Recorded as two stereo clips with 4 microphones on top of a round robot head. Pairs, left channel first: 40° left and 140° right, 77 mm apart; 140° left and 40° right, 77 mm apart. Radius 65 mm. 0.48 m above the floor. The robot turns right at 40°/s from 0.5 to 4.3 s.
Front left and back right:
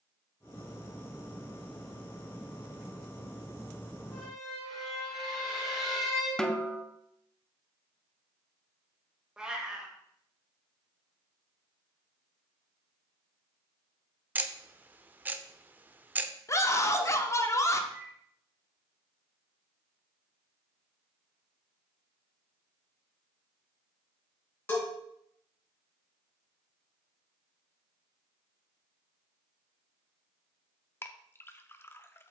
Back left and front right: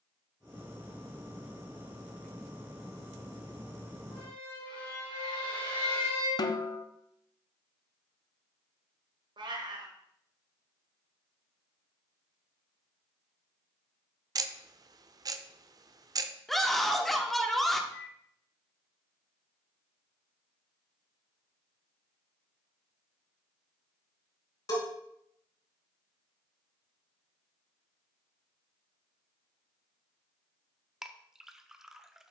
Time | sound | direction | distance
4.1 | a squeak | 125° left | 4 m
6.4 | a snare drum | 120° left | 0.7 m
9.4 | a cat meowing | 60° right | 1.4 m
14.3 | ticking | 75° right | 0.6 m
16.5 | a scream | 55° left | 1.2 m
17.9 | a microwave | 125° left | 4.5 m
24.7 | a bell | 105° left | 4.5 m
31.0 | a clink | 35° left | 0.7 m